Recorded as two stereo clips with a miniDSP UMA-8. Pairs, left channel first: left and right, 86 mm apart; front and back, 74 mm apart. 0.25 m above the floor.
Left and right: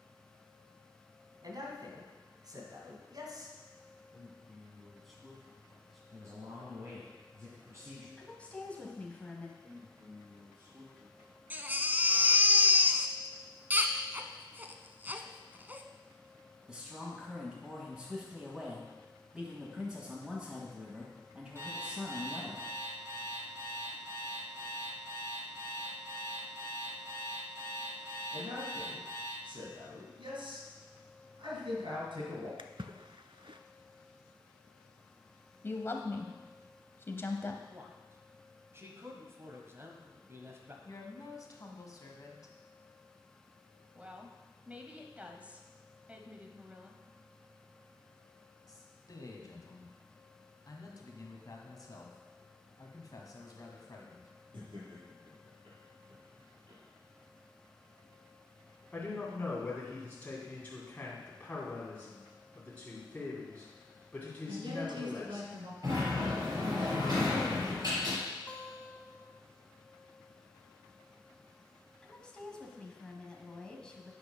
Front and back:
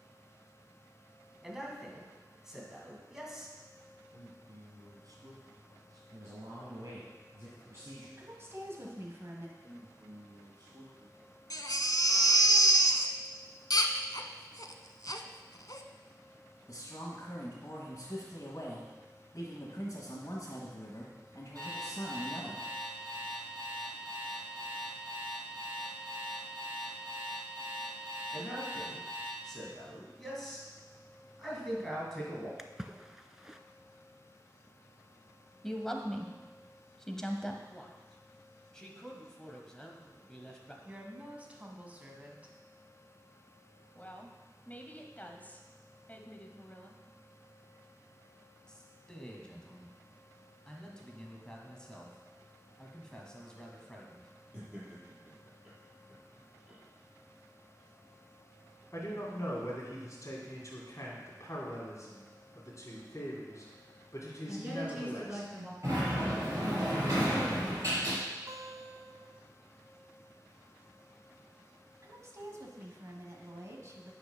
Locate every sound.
1.4 s a man speaking: 95° right, 2.5 m
4.1 s a man speaking: straight behind, 2.5 m
6.1 s a man speaking: 135° right, 2.5 m
8.2 s a woman speaking: 155° left, 1.7 m
9.6 s a man speaking: 145° right, 5 m
11.5 s a baby crying: 25° right, 0.7 m
16.7 s a man speaking: 5° right, 1.7 m
21.6 s an alarm clock: 145° right, 4 m
28.3 s a man speaking: 90° right, 4 m
32.6 s a splash: 95° right, 0.6 m
35.6 s a woman speaking: 75° left, 1.0 m
37.7 s a man speaking: 75° right, 1.3 m
40.9 s a woman speaking: 115° left, 1.5 m
44.0 s a woman speaking: 35° right, 1.0 m
48.7 s a man speaking: 75° left, 1.6 m
54.5 s laughter: 110° right, 5 m
58.9 s a man speaking: 25° left, 2.5 m
64.5 s a woman speaking: 105° right, 2.5 m
65.8 s a sliding door: 130° right, 5 m
68.5 s a guitar: 160° left, 1.0 m
72.0 s a woman speaking: 165° left, 1.5 m